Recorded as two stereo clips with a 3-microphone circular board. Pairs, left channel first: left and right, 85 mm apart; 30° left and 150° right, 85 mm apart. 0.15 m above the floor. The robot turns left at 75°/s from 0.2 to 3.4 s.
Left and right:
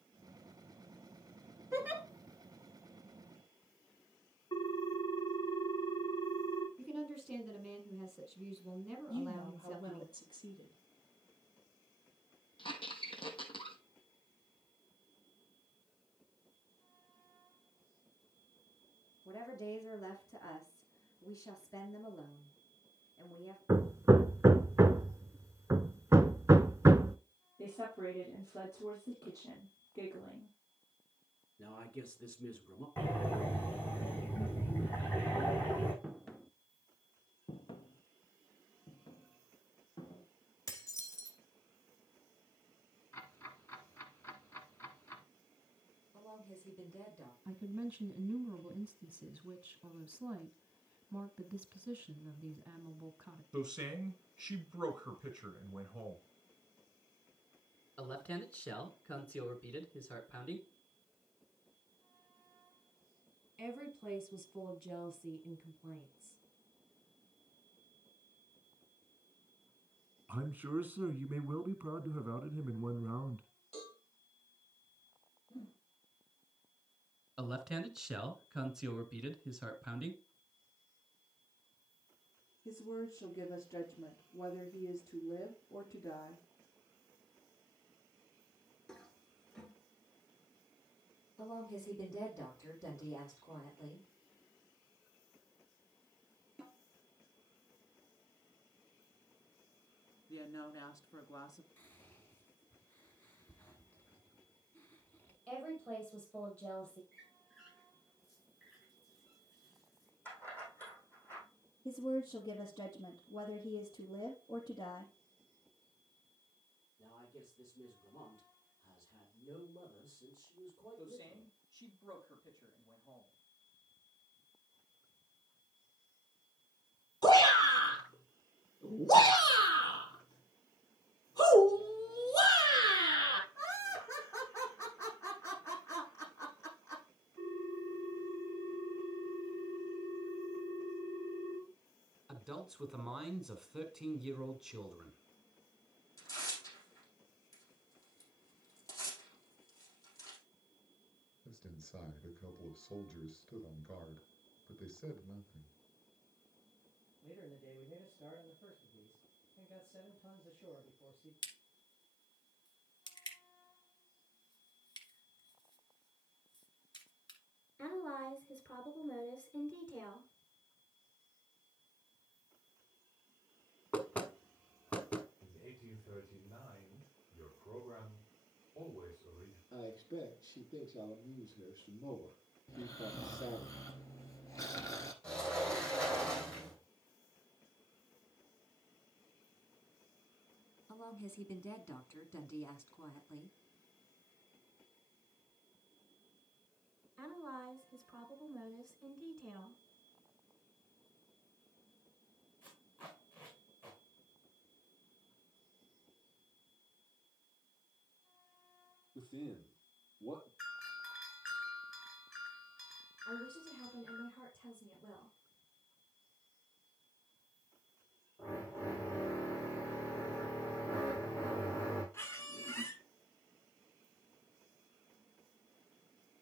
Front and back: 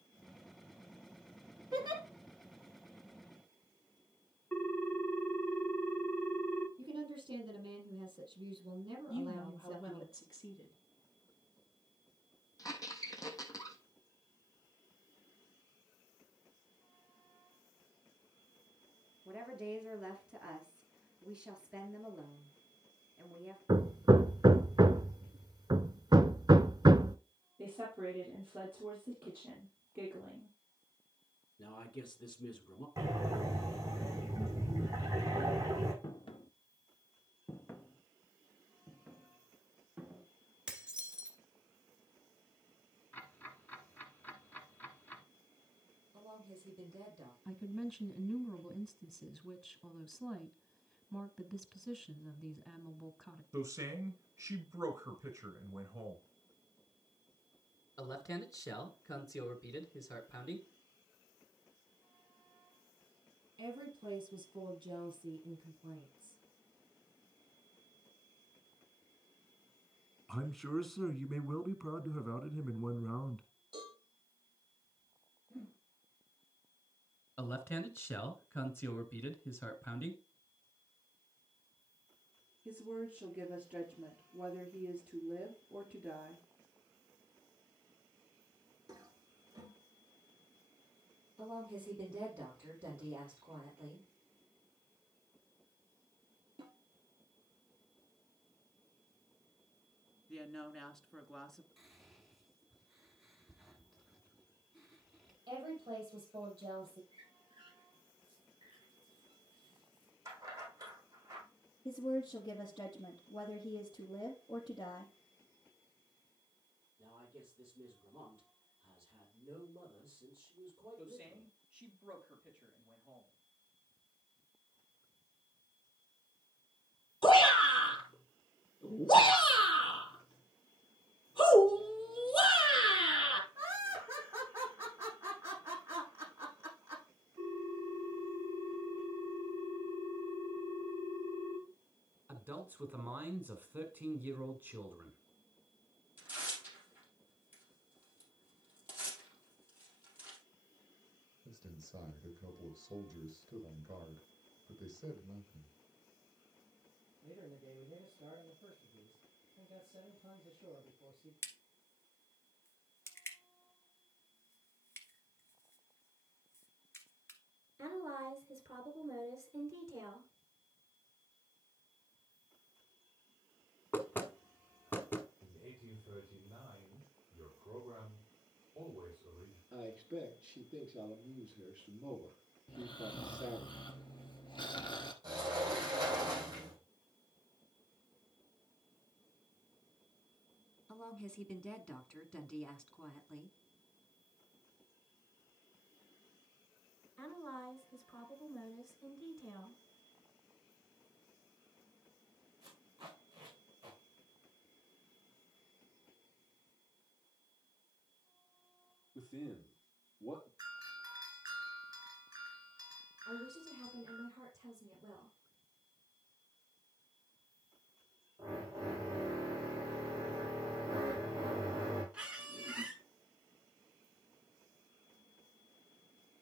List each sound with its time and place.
1.7 s a giggle: 140° right, 2.5 m; by 2.0 s 165° right, 2.5 m
4.5 s a ringtone: 95° left, 0.6 m
6.8 s a woman speaking: straight behind, 3.5 m
9.1 s a woman speaking: 70° left, 3 m
12.6 s a squeak: 80° left, 1.3 m
19.2 s a woman speaking: 135° left, 3 m
23.7 s hammering: 140° right, 0.6 m
27.6 s a woman speaking: 145° left, 3.5 m
31.6 s a man speaking: 20° left, 2 m
33.0 s breathing: 155° left, 2 m
36.0 s footsteps: straight ahead, 0.8 m; by 40.3 s 130° left, 2 m
40.7 s dishes clattering: 135° left, 1.4 m
43.1 s ticking: 75° left, 1.2 m
46.1 s a woman speaking: 160° left, 5 m
47.5 s a woman speaking: 50° right, 1.2 m
53.5 s a man speaking: 160° right, 1.1 m
58.0 s a man speaking: 25° left, 2 m
63.6 s a woman speaking: 175° right, 3 m
70.3 s a man speaking: 55° right, 1.2 m
73.7 s a cowbell: 175° left, 5 m
75.5 s a whoosh: 115° left, 1.9 m
77.4 s a man speaking: 10° right, 1.4 m
82.7 s a woman speaking: 140° left, 2.5 m
88.9 s a toilet flushing: 170° left, 1.6 m
91.4 s a woman speaking: 150° left, 5.5 m
96.6 s a snare drum: 175° right, 5 m
100.3 s a woman speaking: 115° left, 1.4 m
101.8 s whispering: 125° left, 1.1 m
105.5 s a woman speaking: 170° left, 4 m
107.1 s a squeak: straight behind, 5.5 m
110.2 s keys jangling: 160° left, 4.5 m
111.8 s a woman speaking: 65° left, 3 m
117.0 s a man speaking: 150° left, 5.5 m
121.0 s a man speaking: 130° left, 4 m
127.2 s a shout: 50° left, 3.5 m
133.6 s laughter: 150° left, 5.5 m
137.4 s a ringtone: 170° left, 5.5 m
142.3 s a man speaking: 165° right, 1.1 m
146.2 s tearing paper: 140° left, 4 m
151.4 s a man speaking: 165° left, 2.5 m
157.2 s a man speaking: 170° left, 4.5 m
161.4 s a crack: 85° left, 1.7 m
167.8 s a woman speaking: 160° left, 2.5 m
173.9 s knocking: 40° left, 1.1 m
175.4 s a man speaking: 145° left, 5.5 m
179.7 s a man speaking: 135° left, 4 m
182.7 s snoring: 45° left, 1.2 m
185.2 s a sliding door: 170° left, 3.5 m
190.9 s a woman speaking: 100° left, 1.4 m
197.2 s a woman speaking: 10° left, 2.0 m
202.6 s tape being pulled: 165° left, 4.5 m
209.2 s a man speaking: 70° left, 3.5 m
210.6 s a doorbell: straight behind, 3 m
213.2 s a woman speaking: 160° left, 4.5 m
218.4 s a drill: 155° left, 5.5 m
222.1 s a squeak: 135° left, 1.2 m